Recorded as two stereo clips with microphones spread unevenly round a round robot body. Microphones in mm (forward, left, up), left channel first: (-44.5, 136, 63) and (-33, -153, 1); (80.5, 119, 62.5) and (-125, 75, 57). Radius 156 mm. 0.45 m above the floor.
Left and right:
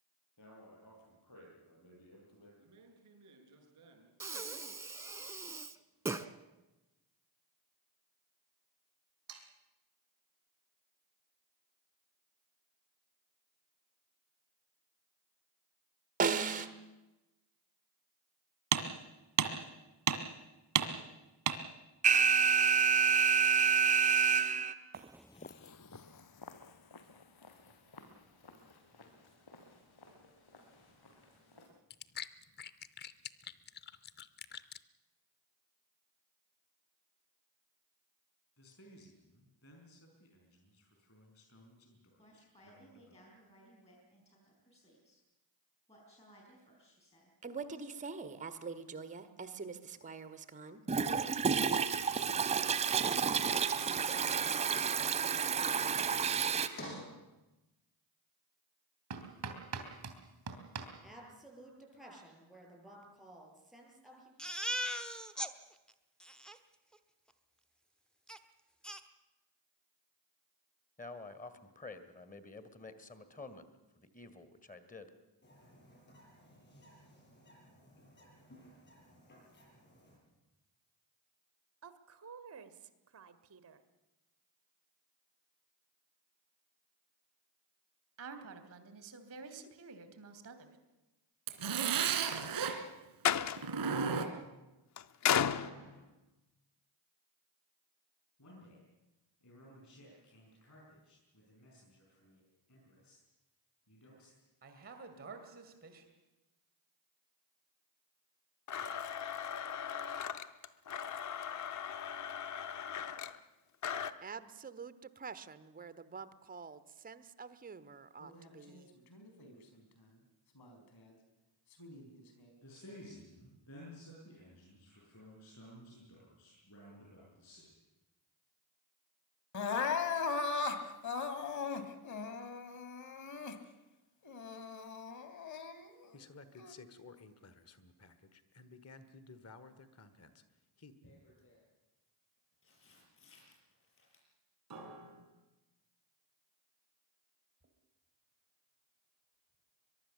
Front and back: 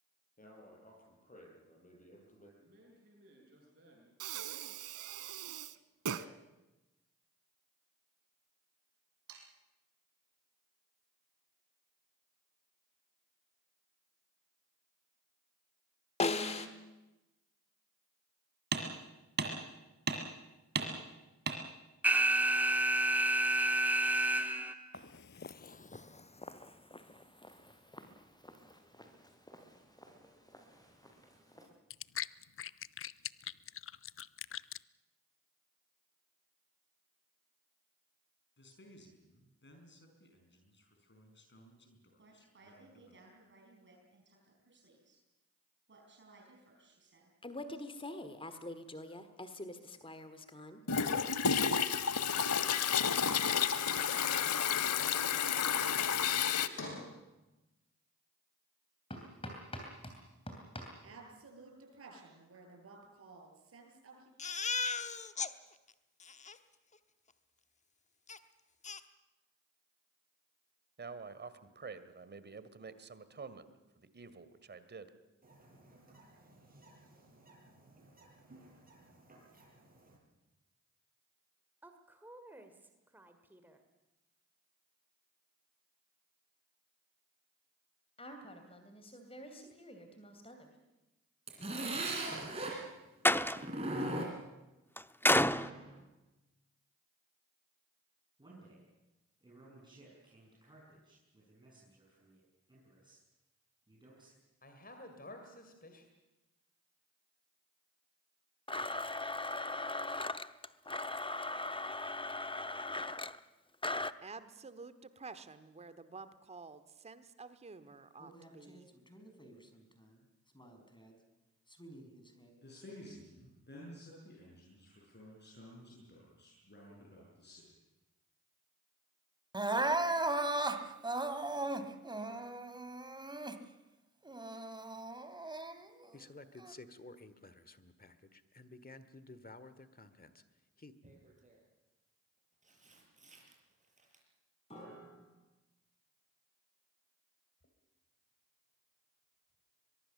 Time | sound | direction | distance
0.4 | a man speaking | 60° left | 10 m
2.6 | a man speaking | 110° right | 7 m
4.2 | breathing | 170° right | 1.0 m
9.3 | sawing | 130° right | 3.5 m
16.2 | a snare drum | 45° right | 1.0 m
18.7 | hammering | 115° right | 1.7 m
22.0 | an alarm | 90° right | 0.7 m
24.9 | footsteps | 25° right | 0.6 m
31.9 | chewing | 30° left | 0.6 m
38.6 | a man speaking | 40° left | 5.5 m
42.2 | a woman speaking | 165° left | 5 m
47.4 | a woman speaking | 50° right | 1.5 m
50.9 | a toilet flushing | 15° right | 0.6 m
56.8 | a sliding door | 30° left | 7.5 m
59.1 | hammering | 55° right | 3 m
61.0 | a woman speaking | straight behind | 8.5 m
64.4 | a baby crying | 10° right | 0.9 m
71.0 | a man speaking | 160° left | 2.0 m
75.4 | a bird | 145° left | 9.5 m
81.8 | a woman speaking | 85° right | 1.7 m
88.2 | a woman speaking | 55° right | 2.5 m
91.5 | a zipper | 95° right | 2.5 m
93.2 | a door slam | 90° left | 0.7 m
98.4 | a man speaking | 125° left | 6.5 m
104.6 | a man speaking | 40° right | 2.5 m
108.7 | a blender | 75° left | 0.9 m
114.2 | a woman speaking | 120° right | 1.1 m
118.2 | a man speaking | 80° left | 5.5 m
122.6 | a man speaking | 50° left | 8 m
129.5 | crying | 125° left | 1.8 m
136.1 | a man speaking | 50° left | 1.6 m
141.0 | tearing paper | 135° left | 7 m
144.7 | a piano | 55° right | 6 m
147.6 | knocking | 30° right | 2.5 m